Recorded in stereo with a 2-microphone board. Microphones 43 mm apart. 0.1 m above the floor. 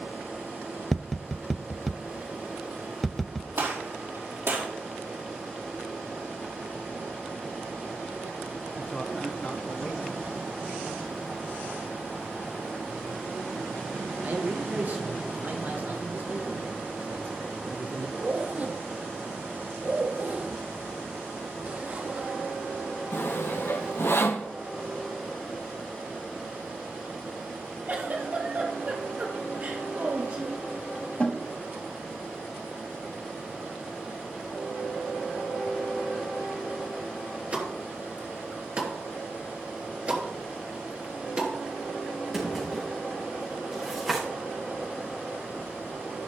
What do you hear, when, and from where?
0.9 s tapping: 5° left (ahead or behind), 0.6 m
3.6 s a gunshot: 70° right (ahead or behind), 4.5 m
8.8 s a man speaking: 25° left (ahead or behind), 2.0 m
14.2 s a man speaking: 50° right (ahead or behind), 1.6 m
18.2 s a zipper: 35° right (ahead or behind), 0.9 m
23.1 s sawing: 70° left (ahead or behind), 1.0 m
27.9 s a giggle: 40° right (ahead or behind), 2.0 m
31.2 s a snare drum: 30° left (ahead or behind), 6 m
37.5 s a pop: 35° right (ahead or behind), 2.5 m
42.3 s a drawer: 10° right (ahead or behind), 4 m